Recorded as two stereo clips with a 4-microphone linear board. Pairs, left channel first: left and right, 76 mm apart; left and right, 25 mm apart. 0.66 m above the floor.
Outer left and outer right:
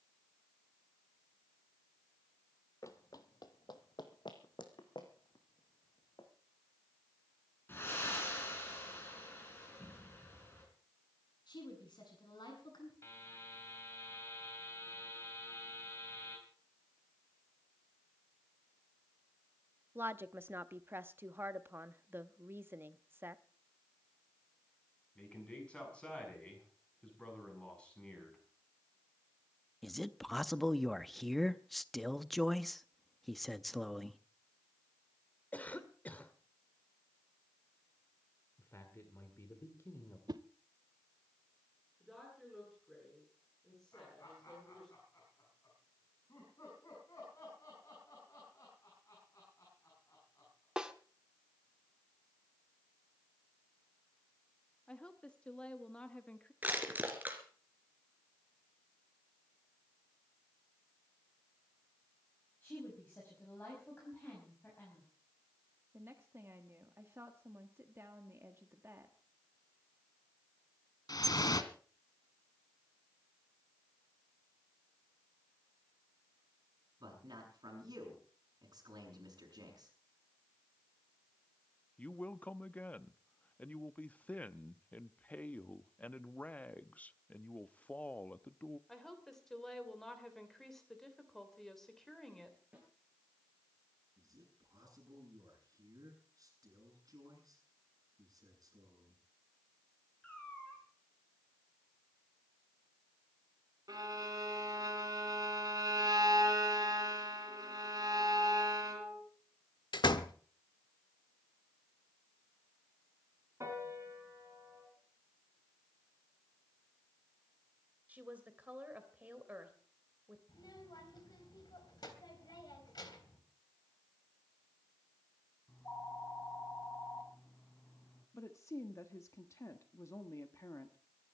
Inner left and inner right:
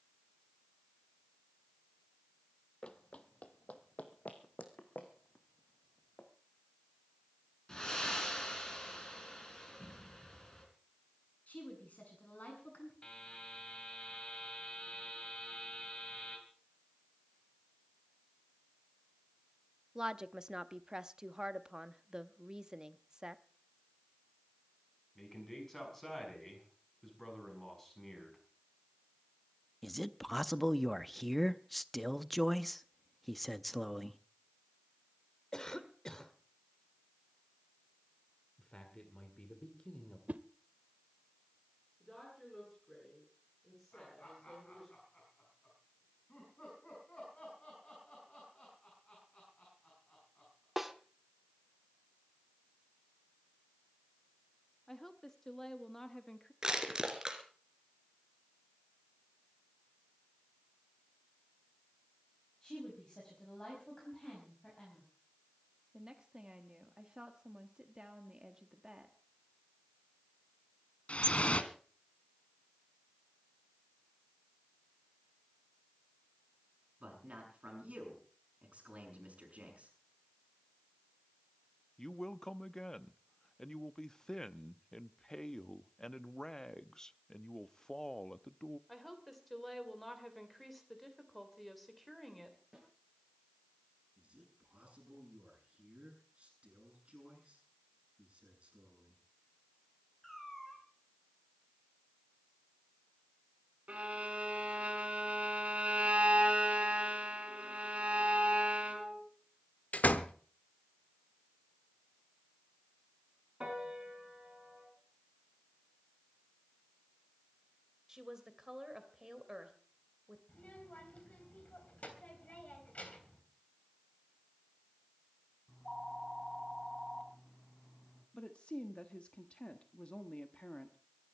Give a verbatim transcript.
She would be such a delightful companion. Logic must not be pressed too hard upon the reasoning set. Making dates outside, eh? His brother-in-law sneered. Is it possible you are here still, Joyce? He said slowly. In fact, it might be the beginning of... The doctor looked grave and sad as though he was... I hope this delay will not have increased... She would be such a delightful companion for Emma. The next thing I knew, I felt someone sit down on the edge of the bed. But not from you, exclaimed Mister Jinx. You will come again, and you will be thin and pale and in rags, and you will fall at the door. I hope this delay will not have increased the difficulty of securing it. Is it possible you are here still, Joyce? He said slowly. She was the color of pale earth, with no one was going to pick up those lay eggs. But it seemed that his content was only apparent.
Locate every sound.
2.8 s running footsteps: 40° left (ahead or behind), 0.9 m; by 6.3 s 75° left (ahead or behind), 3 m
7.7 s breathing: 30° left (ahead or behind), 4.5 m
11.5 s a woman speaking: 70° left (ahead or behind), 7.5 m
13.0 s a buzzer: 35° left (ahead or behind), 3.5 m
19.9 s a woman speaking: 30° right (ahead or behind), 0.7 m
25.1 s a man speaking: 15° left (ahead or behind), 6.5 m
29.8 s a man speaking: centre (ahead or behind), 0.6 m
35.5 s a cough: 20° left (ahead or behind), 1.8 m
38.6 s a man speaking: 35° left (ahead or behind), 2.5 m
40.3 s a whoosh: 60° right (ahead or behind), 0.5 m
42.0 s a woman speaking: centre (ahead or behind), 9.5 m
43.9 s laughter: 45° left (ahead or behind), 7.5 m
50.8 s a snare drum: 10° right (ahead or behind), 1.1 m
54.9 s a woman speaking: 15° left (ahead or behind), 1.0 m
56.6 s crushing: 25° right (ahead or behind), 2.5 m
62.6 s a woman speaking: 25° left (ahead or behind), 5 m
65.9 s a woman speaking: 30° right (ahead or behind), 1.3 m
71.1 s dripping: 55° left (ahead or behind), 1.0 m
77.0 s a man speaking: 60° right (ahead or behind), 6.5 m
82.0 s a man speaking: 20° left (ahead or behind), 0.6 m
88.9 s a woman speaking: 5° left (ahead or behind), 3 m
92.7 s a snare drum: 20° right (ahead or behind), 7.5 m
94.2 s a man speaking: 50° right (ahead or behind), 9.5 m
100.2 s a cat meowing: 15° left (ahead or behind), 3.5 m
103.9 s a violin: 55° right (ahead or behind), 3 m
109.9 s a door slam: 70° left (ahead or behind), 0.9 m
113.6 s a piano: 40° right (ahead or behind), 5 m
118.1 s a woman speaking: 20° right (ahead or behind), 2.5 m
120.5 s a child speaking: 60° left (ahead or behind), 3.5 m
125.7 s a phone ringing: 35° left (ahead or behind), 3 m
128.3 s a woman speaking: 40° left (ahead or behind), 1.2 m